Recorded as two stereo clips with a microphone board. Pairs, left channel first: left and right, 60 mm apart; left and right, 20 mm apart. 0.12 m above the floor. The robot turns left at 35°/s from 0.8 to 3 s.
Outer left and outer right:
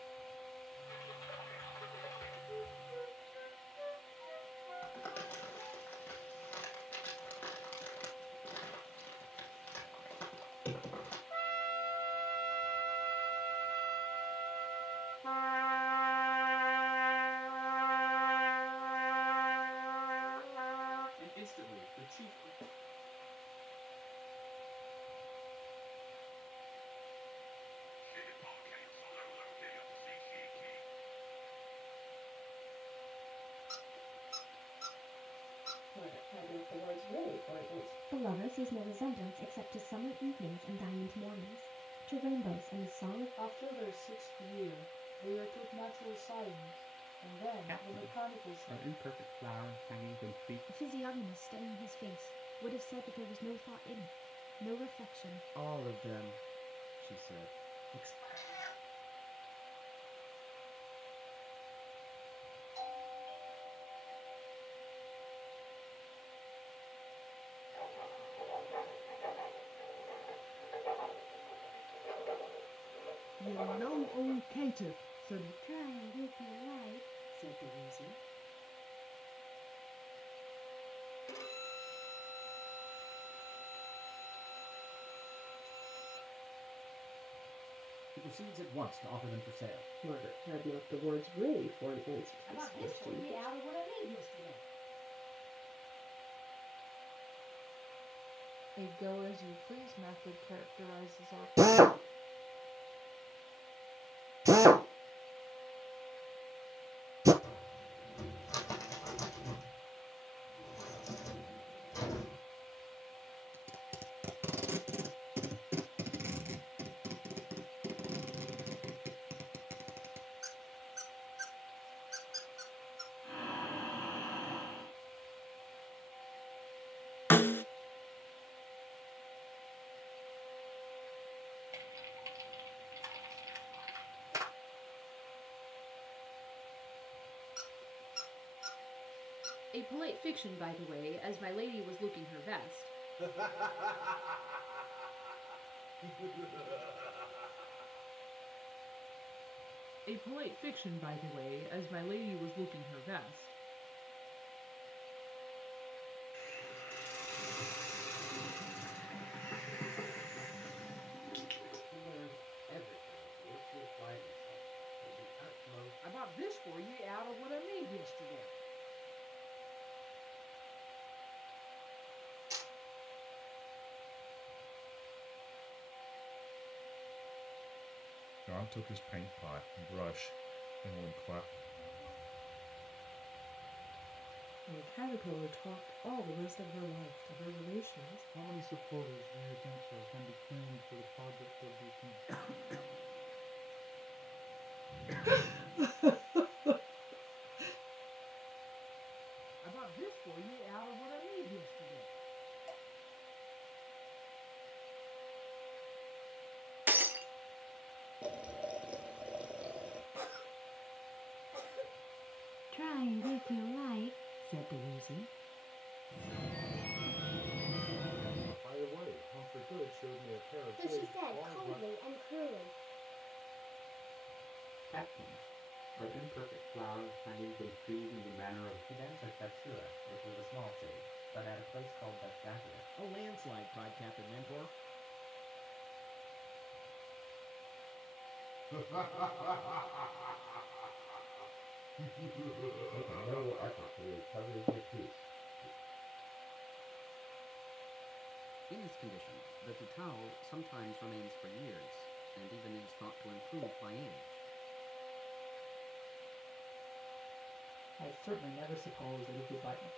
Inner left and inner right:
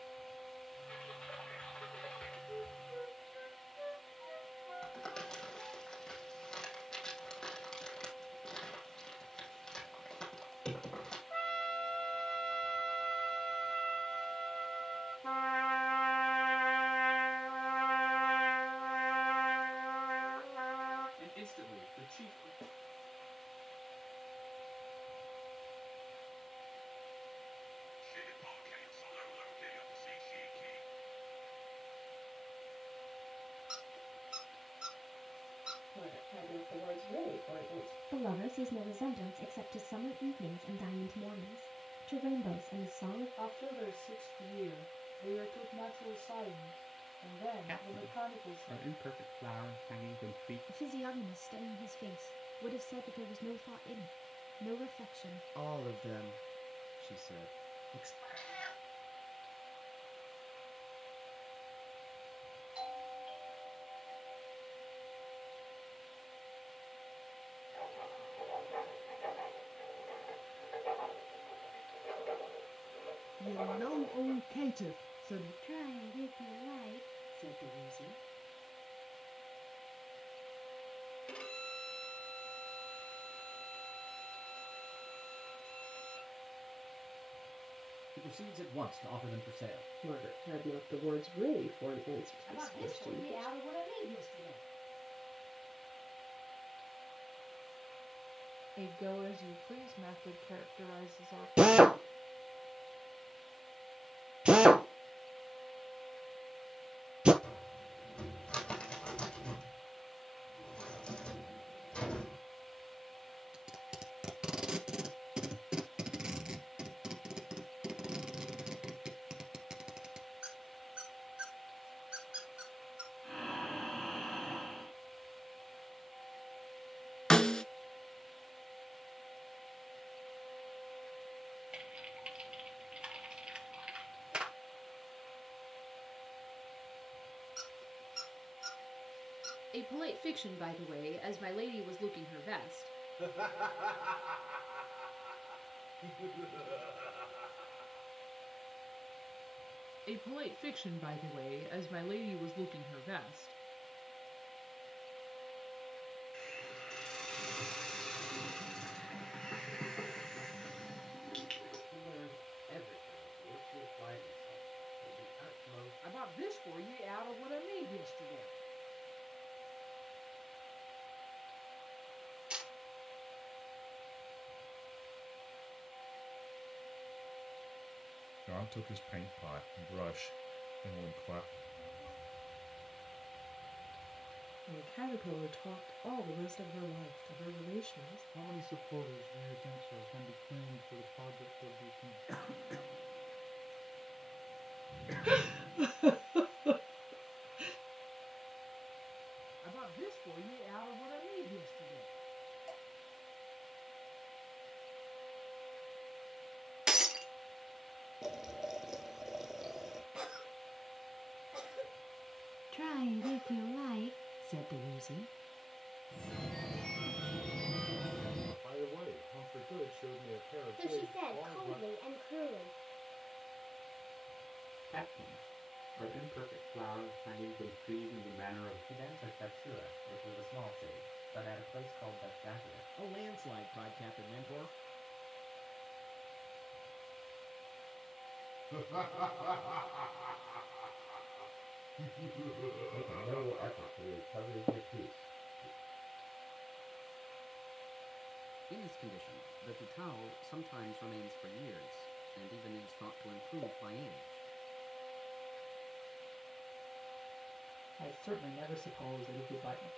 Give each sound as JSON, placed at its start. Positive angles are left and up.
{"t": 0.9, "sound": "typing on a keyboard", "azimuth_deg": 110, "distance_m": 3.0}
{"t": 2.5, "sound": "a flute", "side_deg": 25, "distance_m": 3.0}
{"t": 4.8, "sound": "crumpling", "side_deg": 30, "distance_m": 5.0}
{"t": 11.3, "sound": "a trumpet", "side_deg": 50, "distance_m": 8.0}
{"t": 15.2, "sound": "a trumpet", "side_deg": 40, "distance_m": 7.5}
{"t": 21.2, "sound": "a man speaking", "side_deg": 45, "distance_m": 8.5}
{"t": 22.6, "sound": "a snare drum", "side_deg": 15, "distance_m": 4.0}
{"t": 28.0, "sound": "whispering", "side_deg": 25, "distance_m": 1.6}
{"t": 33.7, "sound": "a squeak", "side_deg": -55, "distance_m": 2.5}
{"t": 36.0, "sound": "a woman speaking", "side_deg": 60, "distance_m": 6.0}
{"t": 38.1, "sound": "a woman speaking", "side_deg": -25, "distance_m": 2.5}
{"t": 43.4, "sound": "a woman speaking", "side_deg": 60, "distance_m": 8.5}
{"t": 47.7, "sound": "a man speaking", "side_deg": -45, "distance_m": 1.9}
{"t": 50.7, "sound": "a woman speaking", "side_deg": 10, "distance_m": 1.1}
{"t": 55.5, "sound": "a man speaking", "side_deg": -35, "distance_m": 1.4}
{"t": 58.2, "sound": "a cat meowing", "side_deg": 60, "distance_m": 2.0}
{"t": 62.8, "sound": "a doorbell", "side_deg": -60, "distance_m": 4.0}
{"t": 67.7, "sound": "writing", "side_deg": 30, "distance_m": 5.5}
{"t": 73.4, "sound": "a woman speaking", "side_deg": 10, "distance_m": 1.2}
{"t": 75.6, "sound": "a woman speaking", "side_deg": 45, "distance_m": 2.5}
{"t": 81.3, "sound": "a violin", "side_deg": 60, "distance_m": 2.5}
{"t": 88.2, "sound": "a man speaking", "side_deg": -50, "distance_m": 2.5}
{"t": 90.0, "sound": "a woman speaking", "side_deg": -40, "distance_m": 2.0}
{"t": 92.5, "sound": "a woman speaking", "side_deg": -10, "distance_m": 3.5}
{"t": 98.8, "sound": "a woman speaking", "side_deg": -70, "distance_m": 4.0}
{"t": 101.6, "sound": "a drill", "side_deg": -60, "distance_m": 1.5}
{"t": 107.4, "sound": "a cupboard door", "side_deg": 55, "distance_m": 6.0}
{"t": 113.5, "sound": "tape being pulled", "side_deg": -40, "distance_m": 1.8}
{"t": 120.4, "sound": "a squeak", "side_deg": -65, "distance_m": 4.0}
{"t": 123.2, "sound": "breathing", "side_deg": 10, "distance_m": 4.5}
{"t": 127.3, "sound": "a snare drum", "side_deg": 35, "distance_m": 0.5}
{"t": 131.7, "sound": "typing on a keyboard", "side_deg": -60, "distance_m": 1.9}
{"t": 137.6, "sound": "a squeak", "side_deg": -10, "distance_m": 2.0}
{"t": 139.7, "sound": "a woman speaking", "side_deg": -20, "distance_m": 2.0}
{"t": 143.2, "sound": "laughter", "side_deg": -75, "distance_m": 4.5}
{"t": 150.1, "sound": "a woman speaking", "side_deg": -35, "distance_m": 1.5}
{"t": 156.3, "sound": "a hiss", "side_deg": 25, "distance_m": 3.0}
{"t": 161.9, "sound": "a man speaking", "side_deg": 55, "distance_m": 6.0}
{"t": 166.0, "sound": "a woman speaking", "side_deg": 0, "distance_m": 2.0}
{"t": 172.5, "sound": "a camera shutter", "side_deg": -60, "distance_m": 3.0}
{"t": 178.5, "sound": "a man speaking", "side_deg": 5, "distance_m": 1.5}
{"t": 181.5, "sound": "a child speaking", "side_deg": 60, "distance_m": 7.0}
{"t": 184.7, "sound": "a woman speaking", "side_deg": 40, "distance_m": 2.0}
{"t": 188.3, "sound": "a man speaking", "side_deg": -65, "distance_m": 3.5}
{"t": 192.3, "sound": "a cough", "side_deg": 0, "distance_m": 1.2}
{"t": 195.2, "sound": "a giggle", "side_deg": -55, "distance_m": 2.5}
{"t": 199.6, "sound": "a woman speaking", "side_deg": 30, "distance_m": 1.6}
{"t": 202.7, "sound": "dripping", "side_deg": -5, "distance_m": 3.0}
{"t": 206.9, "sound": "breaking glass", "side_deg": -30, "distance_m": 1.5}
{"t": 208.2, "sound": "boiling", "side_deg": -20, "distance_m": 1.3}
{"t": 210.1, "sound": "a cough", "side_deg": -40, "distance_m": 2.0}
{"t": 212.7, "sound": "a woman speaking", "side_deg": 25, "distance_m": 1.2}
{"t": 216.1, "sound": "a phone ringing", "side_deg": 25, "distance_m": 2.0}
{"t": 218.6, "sound": "a man speaking", "side_deg": -65, "distance_m": 3.5}
{"t": 220.8, "sound": "a woman speaking", "side_deg": -60, "distance_m": 3.5}
{"t": 224.9, "sound": "a man speaking", "side_deg": 30, "distance_m": 6.0}
{"t": 228.9, "sound": "a man speaking", "side_deg": 50, "distance_m": 5.0}
{"t": 233.0, "sound": "a man speaking", "side_deg": 10, "distance_m": 1.3}
{"t": 238.7, "sound": "laughter", "side_deg": 15, "distance_m": 5.0}
{"t": 242.9, "sound": "a man speaking", "side_deg": 60, "distance_m": 4.5}
{"t": 244.7, "sound": "tapping", "side_deg": -80, "distance_m": 0.7}
{"t": 248.7, "sound": "a man speaking", "side_deg": 10, "distance_m": 1.2}
{"t": 253.6, "sound": "a pop", "side_deg": -45, "distance_m": 1.6}
{"t": 258.0, "sound": "a man speaking", "side_deg": 30, "distance_m": 5.0}